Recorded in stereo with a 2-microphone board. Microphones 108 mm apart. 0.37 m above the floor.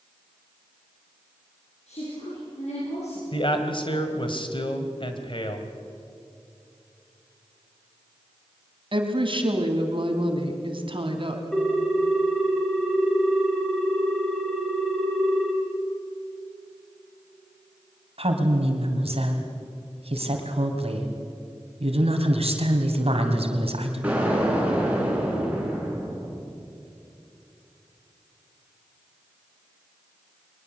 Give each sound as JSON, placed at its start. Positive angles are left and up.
{"t": 1.9, "sound": "a woman speaking", "side_deg": 80, "distance_m": 7.5}
{"t": 3.3, "sound": "a man speaking", "side_deg": 50, "distance_m": 2.5}
{"t": 8.9, "sound": "a woman speaking", "side_deg": -50, "distance_m": 3.0}
{"t": 11.5, "sound": "a ringtone", "side_deg": 5, "distance_m": 3.5}
{"t": 18.2, "sound": "a woman speaking", "side_deg": -65, "distance_m": 3.0}
{"t": 24.0, "sound": "an explosion", "side_deg": -10, "distance_m": 5.0}